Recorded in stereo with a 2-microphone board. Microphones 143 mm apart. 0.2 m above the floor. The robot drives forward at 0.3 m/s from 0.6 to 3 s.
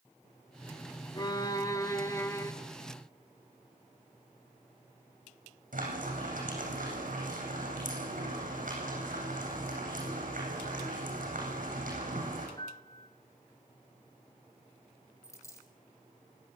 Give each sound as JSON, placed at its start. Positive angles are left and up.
{"t": 1.1, "sound": "a violin", "side_deg": 30, "distance_m": 0.8}
{"t": 5.7, "sound": "frying", "side_deg": -75, "distance_m": 9.5}
{"t": 12.6, "sound": "a piano", "side_deg": 30, "distance_m": 3.5}
{"t": 15.2, "sound": "a dropped coin", "side_deg": 20, "distance_m": 3.5}